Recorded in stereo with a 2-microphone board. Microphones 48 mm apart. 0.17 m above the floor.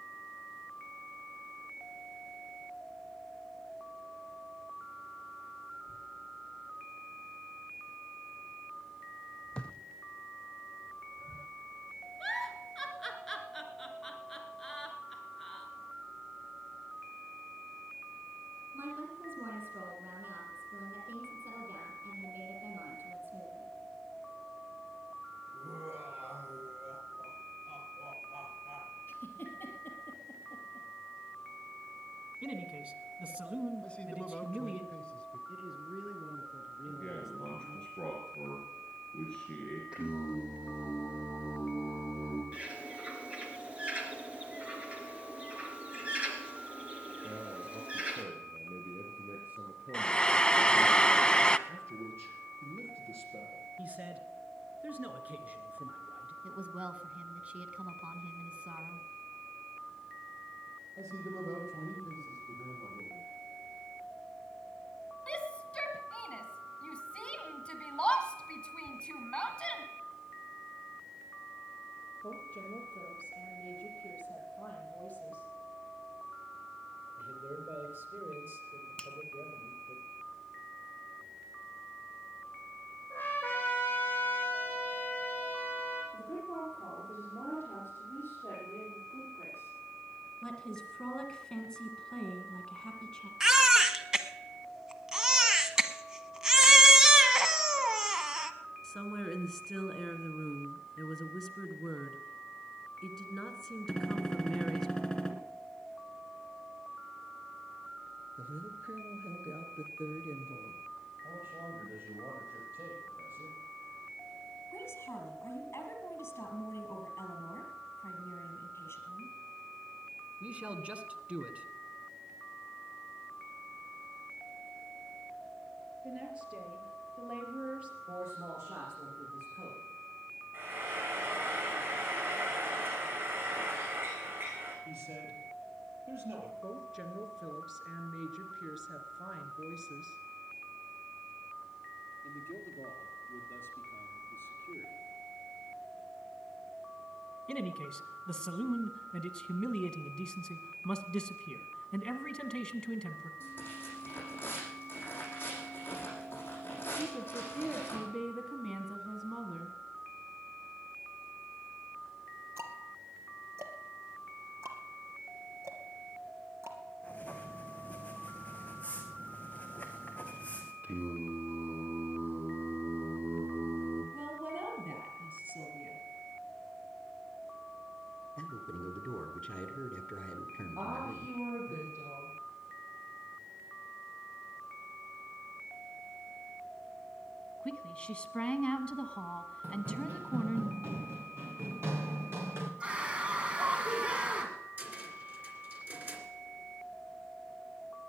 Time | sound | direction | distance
5.9 | a thud | 25° left (ahead or behind) | 0.9 m
12.2 | a giggle | 5° left (ahead or behind) | 2.0 m
18.7 | a woman speaking | 55° right (ahead or behind) | 7.5 m
25.5 | laughter | 60° right (ahead or behind) | 4 m
29.1 | a giggle | 50° left (ahead or behind) | 3.5 m
32.4 | a man speaking | 30° right (ahead or behind) | 1.5 m
33.8 | a man speaking | 20° left (ahead or behind) | 1.5 m
35.5 | a man speaking | 20° right (ahead or behind) | 2 m
36.9 | a man speaking | 20° left (ahead or behind) | 3.5 m
39.9 | singing | 15° right (ahead or behind) | 8.5 m
42.5 | a bird | 25° right (ahead or behind) | 3 m
47.2 | a man speaking | 45° right (ahead or behind) | 4 m
49.9 | frying | 20° left (ahead or behind) | 0.6 m
51.7 | a man speaking | 65° right (ahead or behind) | 4 m
53.8 | a man speaking | 35° right (ahead or behind) | 2 m
56.4 | a woman speaking | 30° right (ahead or behind) | 1.3 m
61.0 | a man speaking | 70° right (ahead or behind) | 6.5 m
65.3 | a shout | 20° left (ahead or behind) | 1.9 m
72.2 | a woman speaking | 35° left (ahead or behind) | 5 m
77.2 | a man speaking | 55° right (ahead or behind) | 4 m
79.0 | a finger snap | 20° left (ahead or behind) | 1.0 m
83.1 | a trumpet | 45° left (ahead or behind) | 4.5 m
86.1 | a woman speaking | 50° left (ahead or behind) | 6.5 m
90.4 | a woman speaking | 15° left (ahead or behind) | 1.9 m
93.4 | a baby crying | 15° right (ahead or behind) | 0.9 m
98.8 | a woman speaking | 10° left (ahead or behind) | 1.9 m
103.9 | a gunshot | 15° left (ahead or behind) | 1.9 m
108.4 | a woman speaking | 50° right (ahead or behind) | 2.5 m
111.2 | a man speaking | 60° right (ahead or behind) | 5.5 m
114.7 | a woman speaking | 65° left (ahead or behind) | 4 m
120.4 | a man speaking | 25° right (ahead or behind) | 1.5 m
126.0 | a woman speaking | 20° right (ahead or behind) | 4 m
128.1 | a man speaking | 80° right | 7 m
130.5 | frying | 65° right (ahead or behind) | 6.5 m
134.8 | a man speaking | 70° right (ahead or behind) | 5 m
136.6 | a woman speaking | 5° right (ahead or behind) | 2.5 m
142.2 | a man speaking | 55° left (ahead or behind) | 3 m
147.5 | a man speaking | 15° left (ahead or behind) | 1.4 m
153.4 | tearing paper | 45° left (ahead or behind) | 7.5 m
157.0 | a woman speaking | 5° right (ahead or behind) | 1.5 m
162.6 | ticking | 75° right (ahead or behind) | 1.9 m
167.0 | writing | 35° left (ahead or behind) | 2 m
170.8 | singing | 50° right (ahead or behind) | 3.5 m
174.1 | a woman speaking | 45° right (ahead or behind) | 3.5 m
178.4 | a man speaking | 20° left (ahead or behind) | 1.4 m
180.8 | a woman speaking | 75° right (ahead or behind) | 5 m
187.6 | a woman speaking | 25° left (ahead or behind) | 1.1 m
189.6 | running footsteps | 45° right (ahead or behind) | 1.2 m
192.8 | a scream | 30° right (ahead or behind) | 1.6 m
194.8 | a cupboard door | 45° right (ahead or behind) | 3 m